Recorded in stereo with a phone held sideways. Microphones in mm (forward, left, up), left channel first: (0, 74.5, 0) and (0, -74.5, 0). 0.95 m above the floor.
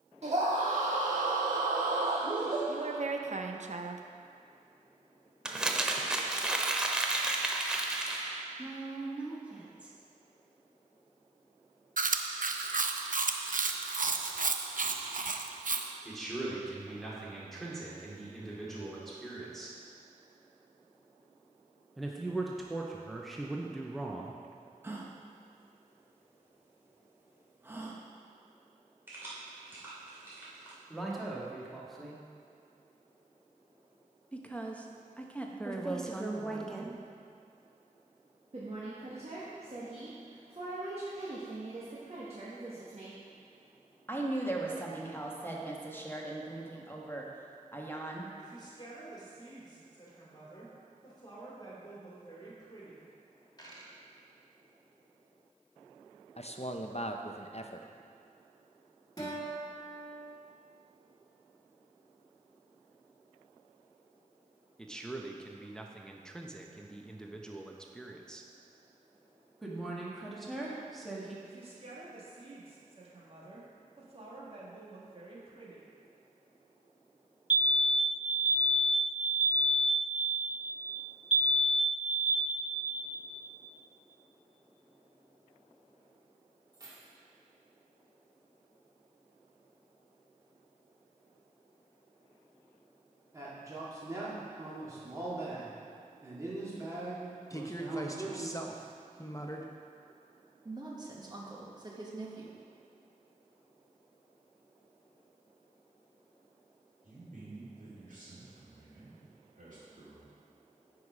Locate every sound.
0.2 s a scream: 50° right (ahead or behind), 1.7 m; by 2.6 s 25° right (ahead or behind), 0.8 m
2.7 s a woman speaking: 60° right (ahead or behind), 0.6 m
5.5 s crumpling: 5° right (ahead or behind), 0.7 m
8.6 s a woman speaking: 10° right (ahead or behind), 1.6 m
12.0 s chewing: 75° right (ahead or behind), 0.5 m
16.1 s a man speaking: centre (ahead or behind), 2 m
22.0 s a man speaking: centre (ahead or behind), 0.6 m
24.8 s a gasp: 15° right (ahead or behind), 0.9 m
29.1 s keys jangling: 15° right (ahead or behind), 2 m
30.9 s a man speaking: centre (ahead or behind), 1.4 m
34.3 s a woman speaking: 10° left (ahead or behind), 0.8 m
35.6 s a woman speaking: 5° left (ahead or behind), 1.0 m
38.5 s a woman speaking: 45° right (ahead or behind), 1.2 m
44.1 s a woman speaking: 15° left (ahead or behind), 1.1 m
48.4 s a woman speaking: 30° left (ahead or behind), 2.5 m
53.6 s a dropped coin: 30° left (ahead or behind), 1.1 m
56.4 s a man speaking: 50° left (ahead or behind), 0.6 m
59.2 s a guitar: 25° left (ahead or behind), 1.9 m
64.8 s a man speaking: 5° left (ahead or behind), 0.7 m
69.6 s a woman speaking: centre (ahead or behind), 1.6 m
71.4 s a woman speaking: 45° right (ahead or behind), 1.8 m
77.5 s a fire alarm: 35° left (ahead or behind), 1.8 m
86.7 s keys jangling: 25° right (ahead or behind), 2.0 m
93.3 s a man speaking: 25° right (ahead or behind), 2.5 m
97.5 s a woman speaking: 25° left (ahead or behind), 0.6 m
100.7 s a woman speaking: 30° right (ahead or behind), 1.3 m
107.0 s a man speaking: 70° right (ahead or behind), 3 m